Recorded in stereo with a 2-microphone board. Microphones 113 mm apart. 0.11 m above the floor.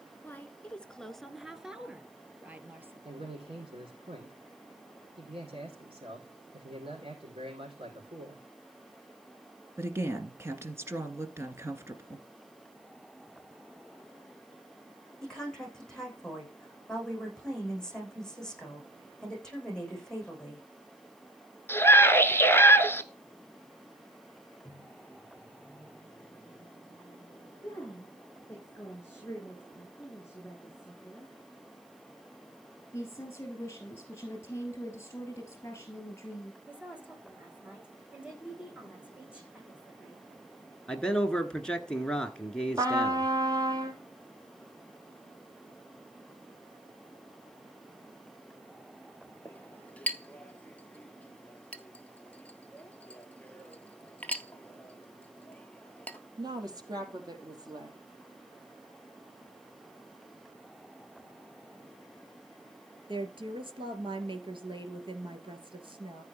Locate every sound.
0.2 s a woman speaking: 20° left (ahead or behind), 1.2 m; by 3.0 s 15° right (ahead or behind), 2 m
3.0 s a man speaking: 50° right (ahead or behind), 4.5 m
9.8 s a woman speaking: 25° right (ahead or behind), 1.8 m
15.2 s a woman speaking: 5° left (ahead or behind), 7 m
21.7 s a scream: 20° left (ahead or behind), 1.1 m
24.6 s a microwave: centre (ahead or behind), 4.5 m
27.6 s a woman speaking: 20° left (ahead or behind), 4.5 m
32.9 s a woman speaking: 25° left (ahead or behind), 2.5 m
36.7 s a woman speaking: 10° right (ahead or behind), 8 m
40.9 s a man speaking: 5° left (ahead or behind), 1.3 m
42.8 s a trumpet: 35° right (ahead or behind), 2.5 m
49.5 s a clink: 10° left (ahead or behind), 1.3 m
56.4 s a woman speaking: 35° right (ahead or behind), 2.5 m
63.1 s a woman speaking: 50° right (ahead or behind), 2.5 m